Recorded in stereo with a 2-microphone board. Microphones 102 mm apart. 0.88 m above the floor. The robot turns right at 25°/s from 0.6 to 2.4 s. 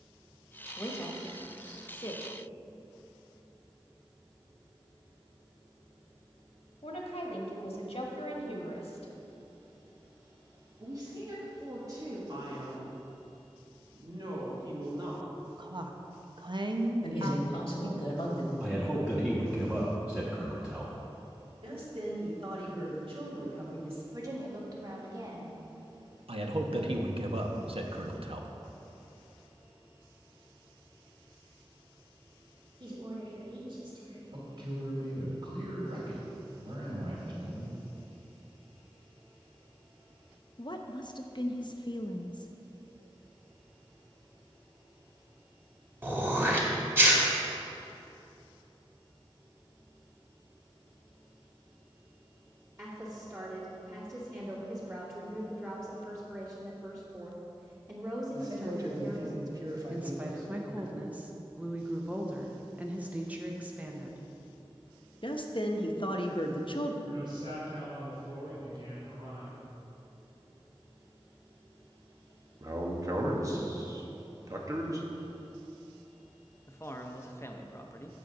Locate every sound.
0.8 s a woman speaking: 30° left (ahead or behind), 1.1 m; by 2.2 s 55° left (ahead or behind), 1.1 m
6.8 s a woman speaking: 75° left (ahead or behind), 1.4 m
10.8 s a woman speaking: 40° right (ahead or behind), 1.4 m
12.3 s a man speaking: 50° right (ahead or behind), 1.9 m
15.5 s a woman speaking: 50° right (ahead or behind), 0.7 m
17.0 s a man speaking: 60° left (ahead or behind), 2 m
18.6 s a man speaking: 10° right (ahead or behind), 1.0 m
21.6 s a woman speaking: 70° right (ahead or behind), 2 m
24.1 s a woman speaking: 40° right (ahead or behind), 1.6 m
26.3 s a man speaking: 70° right (ahead or behind), 0.9 m
32.8 s a woman speaking: 55° right (ahead or behind), 1.7 m
34.3 s a man speaking: 50° right (ahead or behind), 2.5 m
40.6 s a woman speaking: 50° left (ahead or behind), 0.5 m
46.0 s throat clearing: 20° right (ahead or behind), 1.4 m
52.8 s a woman speaking: 35° right (ahead or behind), 2 m
58.3 s a man speaking: 40° right (ahead or behind), 1.5 m
59.9 s a woman speaking: 15° right (ahead or behind), 0.8 m
65.2 s a woman speaking: 60° left (ahead or behind), 0.8 m
67.0 s a man speaking: 50° right (ahead or behind), 3 m
72.6 s a man speaking: 35° right (ahead or behind), 1.2 m
76.7 s a man speaking: 25° left (ahead or behind), 0.7 m